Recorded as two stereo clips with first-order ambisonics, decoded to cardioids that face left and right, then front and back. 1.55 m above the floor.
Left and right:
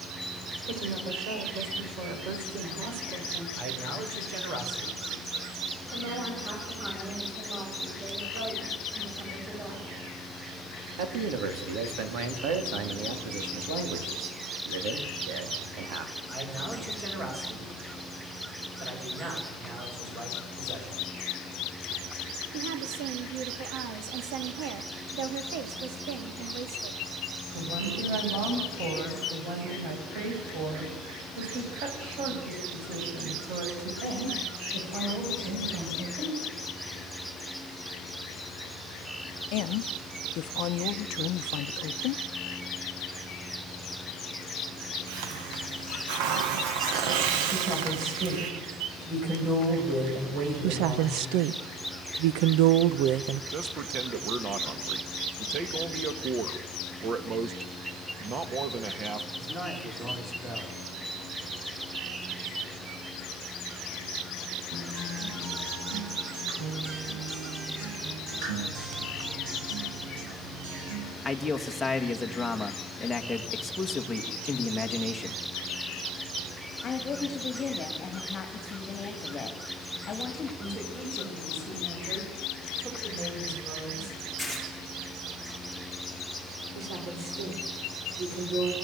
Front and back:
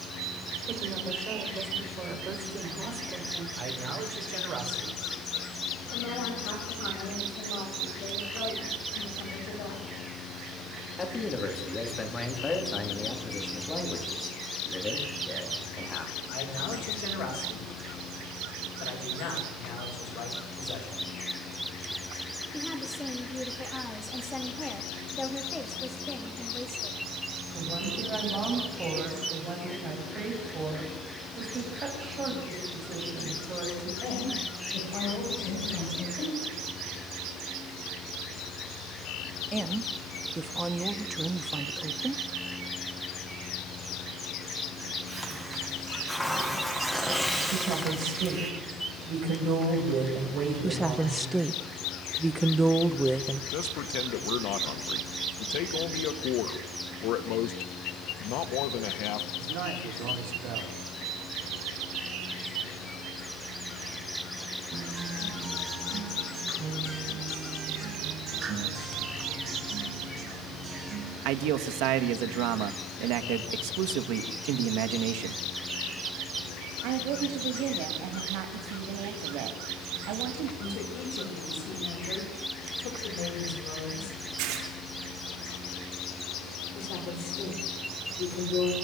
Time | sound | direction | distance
0.7 | a woman speaking | 120° right | 5.5 m
3.6 | a man speaking | 130° right | 5 m
5.9 | a woman speaking | 40° right | 9.5 m
11.0 | a man speaking | 75° right | 3.5 m
16.3 | a man speaking | 35° right | 7 m
22.5 | a woman speaking | 85° right | 3 m
27.5 | a woman speaking | 115° right | 8.5 m
34.0 | a woman speaking | 55° right | 8 m
39.5 | a woman speaking | 100° left | 0.8 m
45.1 | a hiss | 90° right | 1.9 m
47.5 | a woman speaking | 140° right | 8.5 m
50.6 | a woman speaking | 100° right | 0.9 m
53.5 | a man speaking | 30° right | 1.6 m
59.4 | a man speaking | 165° right | 5.5 m
64.7 | a guitar | 110° right | 10 m
71.2 | a man speaking | 175° left | 1.7 m
76.8 | a woman speaking | 155° left | 2.5 m
80.6 | a woman speaking | 30° right | 8.5 m
84.4 | tearing paper | 170° right | 7 m
86.8 | a woman speaking | 50° right | 6 m